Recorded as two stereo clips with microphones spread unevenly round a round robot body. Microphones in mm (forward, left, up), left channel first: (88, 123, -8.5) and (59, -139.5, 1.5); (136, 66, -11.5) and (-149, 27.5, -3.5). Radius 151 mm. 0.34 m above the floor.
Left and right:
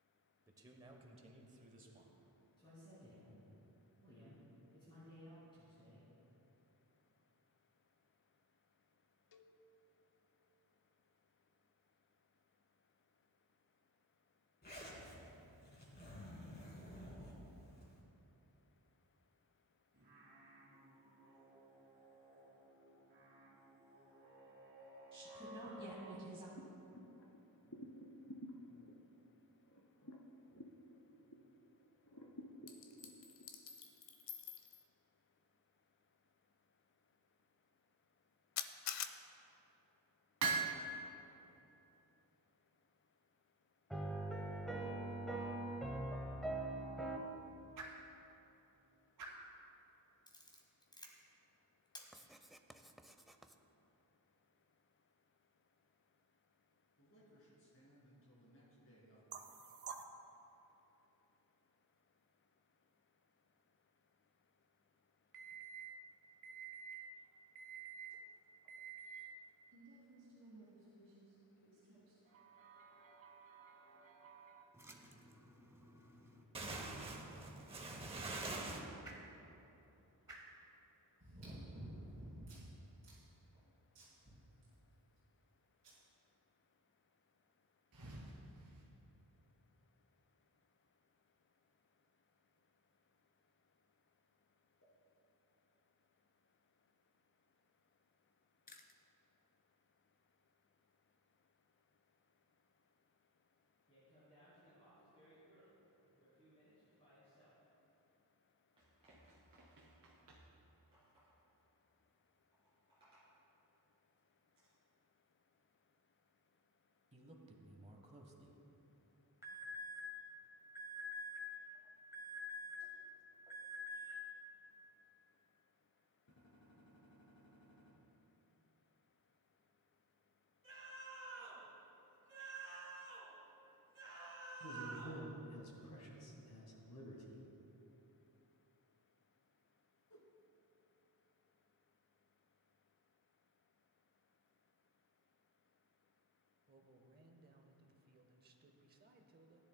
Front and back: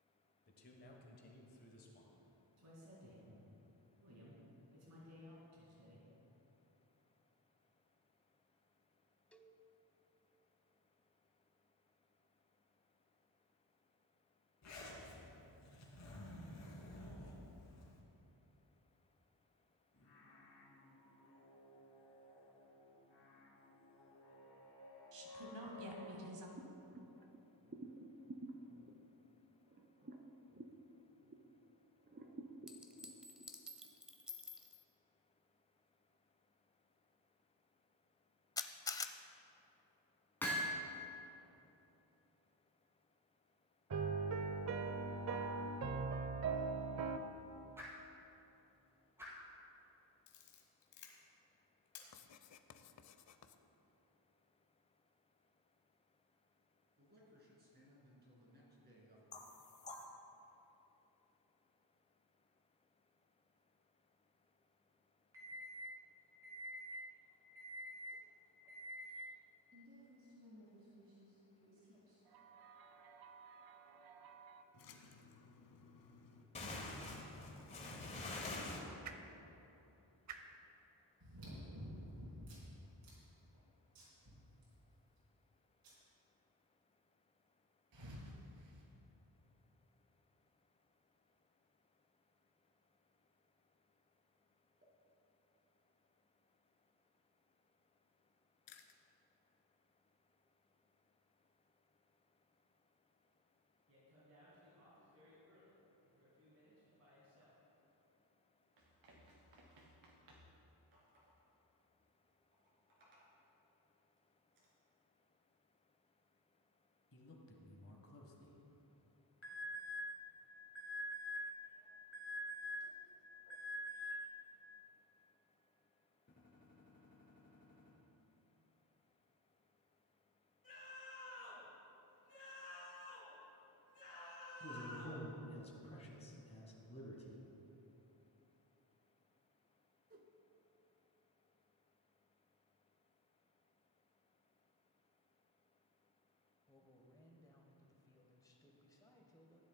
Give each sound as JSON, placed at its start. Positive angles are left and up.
{"t": 0.5, "sound": "a man speaking", "azimuth_deg": -20, "distance_m": 1.3}
{"t": 2.6, "sound": "a man speaking", "azimuth_deg": 160, "distance_m": 3.5}
{"t": 9.3, "sound": "a cowbell", "azimuth_deg": 95, "distance_m": 0.6}
{"t": 14.6, "sound": "a zipper", "azimuth_deg": 30, "distance_m": 3.0}
{"t": 19.9, "sound": "singing", "azimuth_deg": -45, "distance_m": 3.0}
{"t": 25.1, "sound": "a woman speaking", "azimuth_deg": -170, "distance_m": 1.7}
{"t": 26.6, "sound": "boiling", "azimuth_deg": 130, "distance_m": 1.0}
{"t": 32.7, "sound": "a clink", "azimuth_deg": 100, "distance_m": 0.9}
{"t": 38.6, "sound": "a camera shutter", "azimuth_deg": 85, "distance_m": 0.5}
{"t": 40.4, "sound": "hammering", "azimuth_deg": -75, "distance_m": 1.0}
{"t": 43.9, "sound": "a piano", "azimuth_deg": 170, "distance_m": 0.6}
{"t": 47.8, "sound": "a whoosh", "azimuth_deg": -90, "distance_m": 2.0}
{"t": 50.3, "sound": "a camera shutter", "azimuth_deg": 10, "distance_m": 1.6}
{"t": 52.1, "sound": "writing", "azimuth_deg": -5, "distance_m": 0.5}
{"t": 57.0, "sound": "a man speaking", "azimuth_deg": 130, "distance_m": 3.5}
{"t": 59.3, "sound": "knocking", "azimuth_deg": -55, "distance_m": 0.8}
{"t": 65.3, "sound": "an alarm", "azimuth_deg": -90, "distance_m": 1.8}
{"t": 69.7, "sound": "a woman speaking", "azimuth_deg": -125, "distance_m": 3.0}
{"t": 72.2, "sound": "a bell", "azimuth_deg": -150, "distance_m": 0.7}
{"t": 74.7, "sound": "a splash", "azimuth_deg": -15, "distance_m": 1.1}
{"t": 76.5, "sound": "tearing paper", "azimuth_deg": -40, "distance_m": 1.3}
{"t": 79.0, "sound": "a whoosh", "azimuth_deg": -175, "distance_m": 0.8}
{"t": 81.2, "sound": "chewing", "azimuth_deg": -160, "distance_m": 4.5}
{"t": 87.9, "sound": "a thud", "azimuth_deg": -145, "distance_m": 2.0}
{"t": 94.8, "sound": "a pop", "azimuth_deg": 135, "distance_m": 2.5}
{"t": 98.7, "sound": "chewing", "azimuth_deg": 25, "distance_m": 1.1}
{"t": 103.9, "sound": "a man speaking", "azimuth_deg": 155, "distance_m": 3.0}
{"t": 108.8, "sound": "running footsteps", "azimuth_deg": -170, "distance_m": 3.5}
{"t": 110.9, "sound": "a running tap", "azimuth_deg": -170, "distance_m": 3.5}
{"t": 117.1, "sound": "a man speaking", "azimuth_deg": -30, "distance_m": 1.6}
{"t": 119.4, "sound": "an alarm", "azimuth_deg": -20, "distance_m": 2.0}
{"t": 126.3, "sound": "a gunshot", "azimuth_deg": 65, "distance_m": 3.5}
{"t": 130.6, "sound": "a scream", "azimuth_deg": -50, "distance_m": 3.0}
{"t": 134.6, "sound": "a man speaking", "azimuth_deg": 75, "distance_m": 2.5}
{"t": 140.1, "sound": "a whoosh", "azimuth_deg": 125, "distance_m": 1.0}
{"t": 146.7, "sound": "a man speaking", "azimuth_deg": -65, "distance_m": 1.0}